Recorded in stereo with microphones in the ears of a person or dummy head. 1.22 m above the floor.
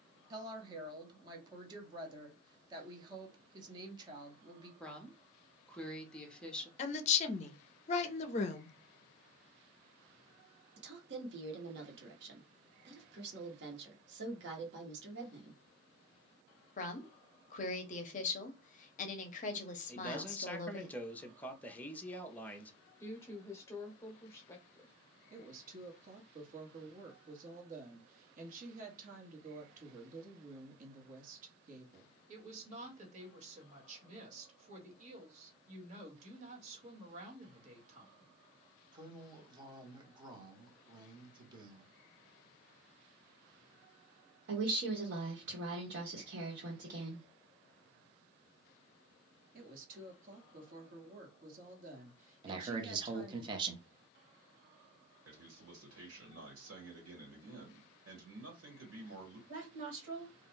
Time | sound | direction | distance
0.3 | a woman speaking | 25° right (ahead or behind) | 0.9 m
4.8 | a woman speaking | 5° left (ahead or behind) | 0.7 m
6.8 | a woman speaking | 35° left (ahead or behind) | 0.5 m
10.8 | a woman speaking | 60° right (ahead or behind) | 1.1 m
16.8 | a woman speaking | 40° left (ahead or behind) | 0.5 m
19.9 | a man speaking | 10° left (ahead or behind) | 0.5 m
23.0 | a woman speaking | 15° left (ahead or behind) | 0.6 m
25.3 | a woman speaking | 50° right (ahead or behind) | 1.2 m
32.3 | a woman speaking | 40° right (ahead or behind) | 1.5 m
38.9 | a man speaking | 25° right (ahead or behind) | 1.1 m
44.5 | a woman speaking | 70° right (ahead or behind) | 1.3 m
49.5 | a woman speaking | 50° right (ahead or behind) | 1.3 m
52.4 | a man speaking | 25° right (ahead or behind) | 0.8 m
55.2 | a man speaking | 80° right | 1.4 m
59.5 | a woman speaking | 60° right (ahead or behind) | 1.1 m